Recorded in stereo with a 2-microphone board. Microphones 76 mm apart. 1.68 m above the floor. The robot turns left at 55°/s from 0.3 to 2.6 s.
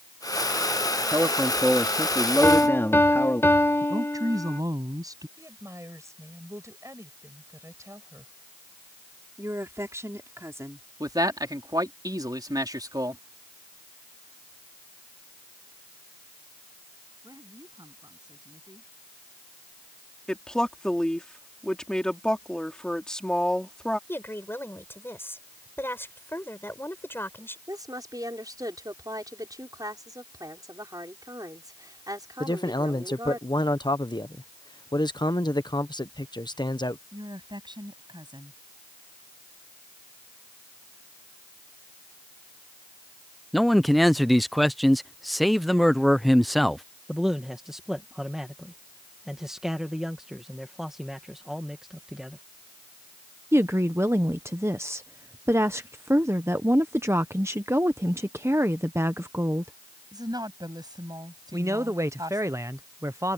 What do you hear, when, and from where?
1.1 s a man speaking: 135° right; by 3.4 s 145° left
2.4 s a piano: 35° left (ahead or behind)
3.8 s a woman speaking: 50° right (ahead or behind)
5.4 s a woman speaking: 45° right (ahead or behind)
9.4 s a woman speaking: 40° right (ahead or behind)
11.0 s a man speaking: 55° right (ahead or behind)
17.2 s a woman speaking: 65° right (ahead or behind)
20.3 s a woman speaking: 10° left (ahead or behind)
24.1 s a woman speaking: 30° left (ahead or behind)
27.7 s a woman speaking: 55° right (ahead or behind)
32.4 s a man speaking: 75° left (ahead or behind)
37.1 s a woman speaking: 85° right
43.5 s a man speaking: centre (ahead or behind)
47.1 s a man speaking: 5° right (ahead or behind)
53.5 s a woman speaking: 35° right (ahead or behind)
60.1 s a woman speaking: 60° right (ahead or behind)
61.5 s a man speaking: 40° right (ahead or behind)